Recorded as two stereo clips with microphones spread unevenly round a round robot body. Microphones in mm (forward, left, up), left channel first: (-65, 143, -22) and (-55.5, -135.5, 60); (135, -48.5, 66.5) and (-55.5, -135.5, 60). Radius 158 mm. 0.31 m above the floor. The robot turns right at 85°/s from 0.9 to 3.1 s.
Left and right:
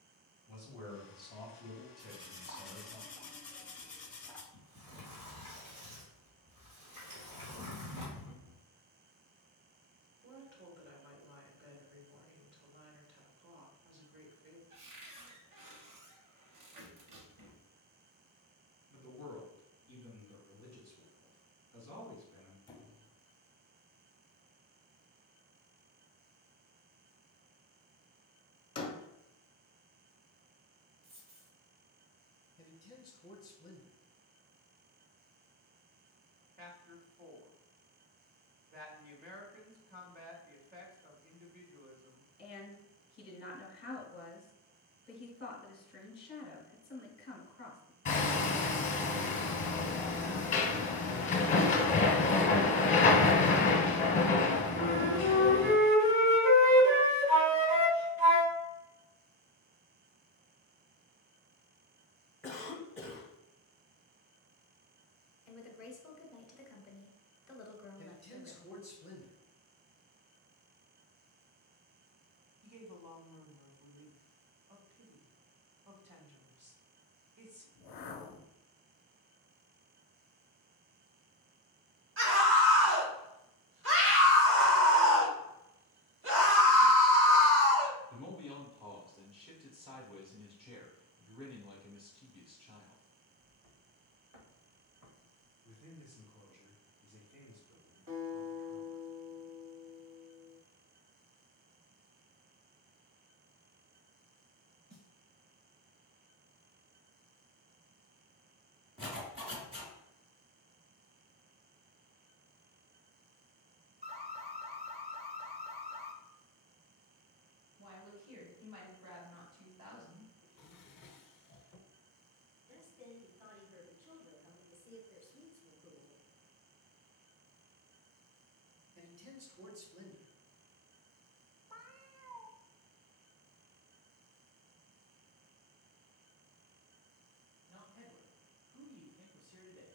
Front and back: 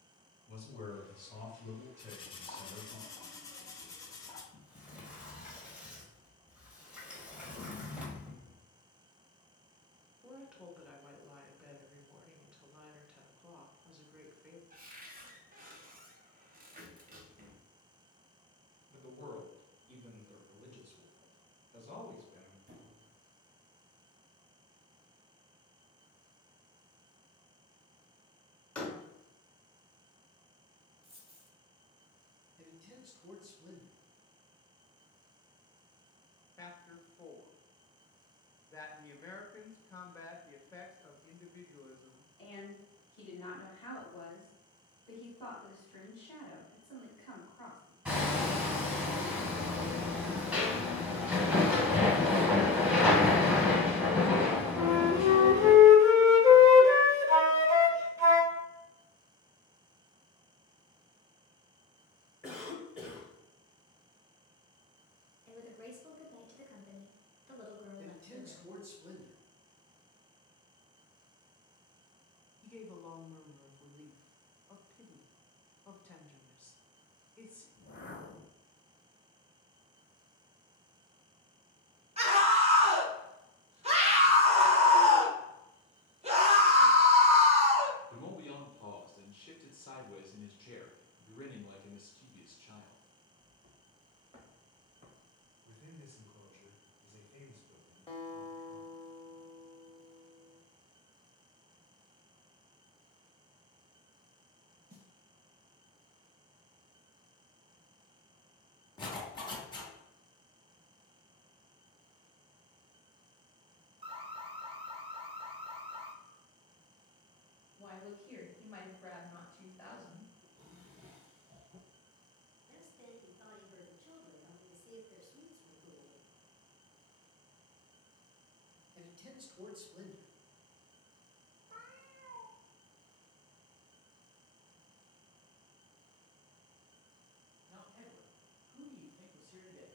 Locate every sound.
0.5 s a man speaking: 55° left, 1.7 m; by 3.0 s 125° right, 1.7 m
2.0 s cutlery clinking: 15° right, 0.6 m; by 4.4 s 80° left, 0.6 m
4.5 s a sliding door: 70° right, 1.8 m
10.2 s a woman speaking: 85° right, 1.1 m
14.7 s a cupboard door: 105° right, 0.8 m
18.9 s a man speaking: 115° right, 1.9 m
22.7 s a squeak: 155° left, 0.6 m
28.8 s a door slam: 110° left, 0.8 m
31.0 s a dropped coin: 90° right, 1.7 m
32.6 s a man speaking: 120° left, 1.4 m
36.6 s a man speaking: 35° right, 0.8 m
42.4 s a woman speaking: 95° left, 1.1 m
48.0 s hammering: 120° left, 1.1 m
54.8 s a flute: 85° right, 1.2 m
62.4 s a cough: 125° left, 1.1 m
65.5 s a woman speaking: 160° left, 1.2 m
68.0 s a man speaking: 155° left, 1.5 m
72.6 s a woman speaking: 55° right, 1.0 m
77.8 s a whoosh: 85° left, 0.6 m
82.2 s a scream: 125° right, 1.2 m
88.1 s a man speaking: 5° right, 1.5 m
93.4 s footsteps: 95° right, 1.3 m
95.6 s a man speaking: 105° right, 1.8 m
98.1 s a guitar: 40° right, 0.8 m
104.9 s a snare drum: 120° right, 1.2 m
109.0 s a zipper: 5° right, 1.2 m
114.0 s an alarm: 165° right, 0.6 m
117.8 s a woman speaking: 50° right, 1.6 m
120.4 s a drawer: 120° left, 0.7 m
122.7 s a woman speaking: 165° left, 1.2 m
128.9 s a man speaking: 95° right, 1.4 m
131.7 s a cat meowing: 135° right, 0.8 m
137.7 s a man speaking: 85° right, 1.8 m